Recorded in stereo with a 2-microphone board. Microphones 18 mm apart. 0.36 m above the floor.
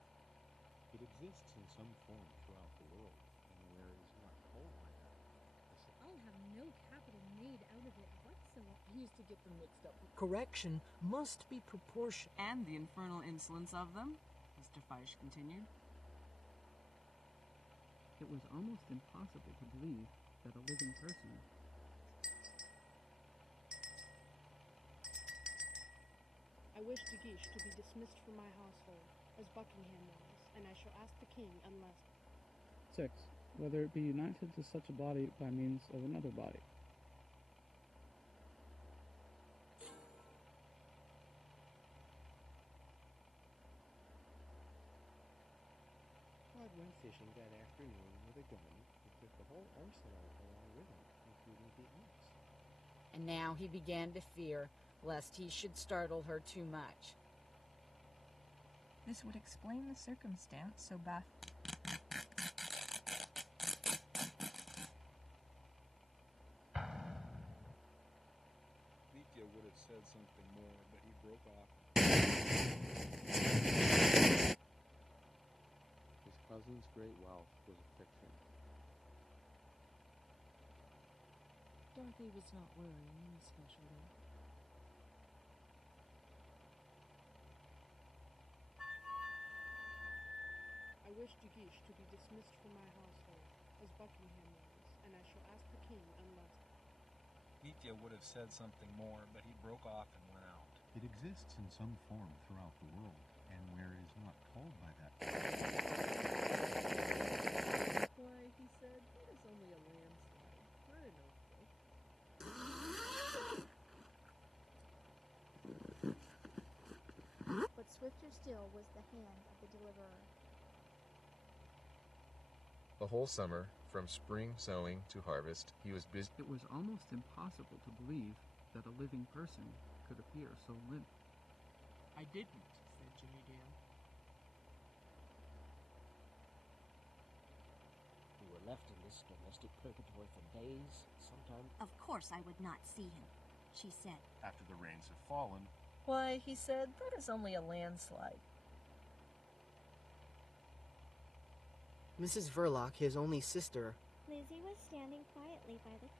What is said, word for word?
It exists in some form throughout the world, and where it is not cold weather, the sun I'll have no capital made out of it whatsoever. I used to get them mixed up. Correction must be proportioned. And the infernal insolence of them, Mister Fyshe continued. It was almost impossible to believe that a living person I wish De Guiche to be dismissed from my household, as Buckingham was, and I shall ask the king unless... six. Whether it be united to such a body by means of another body. Claude went fishing that afternoon with a gun and took the whole arsenal along with him, including the axe. And now he began to fear lest he should startle her too much. This would explain the circumstance so baff... Lethia would have said something more, but he broke off. His cousin's great wealth was a fiction. Dorothy was not worrying especially. I wish De Guiche to be dismissed from my household, as Buckingham was, and I shall ask the king unless... Lethia would have said something more, but he broke off and went out. It exists in some form throughout the world, and where it is not called by that... Why, he said, it is only a landslide, not an earthquake. But swifter still was the hand of the deliverer. The whole summer, from spring sowing to harvest, he was busy. It was almost impossible to believe that a living person could appear so limp. I didn't, said Jimmie Dale. We were left in this domestic purgatory for days, sometimes. Of course I would not see him, she said. After the rains have fallen. Why, he said, that is only a landslide. Missus Verloc, his only sister. Lizzie was standing quietly by the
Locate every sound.
0.9 s a man speaking: 45° right (ahead or behind); by 5.9 s 50° right (ahead or behind)
6.0 s a woman speaking: 35° right (ahead or behind)
8.9 s a woman speaking: 60° right (ahead or behind)
10.2 s a man speaking: 10° left (ahead or behind)
12.4 s a woman speaking: 55° right (ahead or behind)
18.2 s a man speaking: 25° right (ahead or behind)
20.7 s a bell: 50° right (ahead or behind)
26.8 s a woman speaking: 65° right (ahead or behind)
32.9 s a man speaking: 70° right (ahead or behind)
39.8 s a chime: 75° right (ahead or behind)
46.5 s a man speaking: 60° right (ahead or behind)
53.1 s a woman speaking: 10° right (ahead or behind)
59.1 s a woman speaking: 15° right (ahead or behind)
61.4 s tearing paper: 5° right (ahead or behind)
66.8 s an explosion: 50° right (ahead or behind)
69.1 s a man speaking: 80° right
72.0 s tearing paper: 35° right (ahead or behind)
76.2 s a man speaking: 60° right (ahead or behind)
82.0 s a woman speaking: 45° right (ahead or behind)
88.8 s a flute: 35° right (ahead or behind)
91.0 s a woman speaking: 65° right (ahead or behind)
97.6 s a man speaking: 55° right (ahead or behind)
100.9 s a man speaking: 15° left (ahead or behind)
105.2 s boiling: 10° right (ahead or behind)
108.2 s a woman speaking: 30° right (ahead or behind)
112.4 s a zipper: 25° right (ahead or behind)
117.8 s a woman speaking: 40° right (ahead or behind)
123.0 s a man speaking: 25° right (ahead or behind)
126.4 s a man speaking: 60° right (ahead or behind)
132.2 s a woman speaking: 60° right (ahead or behind)
138.4 s a man speaking: 80° right
141.8 s a woman speaking: 45° right (ahead or behind)
144.4 s a man speaking: 30° right (ahead or behind)
146.1 s a woman speaking: 30° left (ahead or behind)
152.2 s a man speaking: 20° left (ahead or behind)
154.3 s a woman speaking: 55° right (ahead or behind)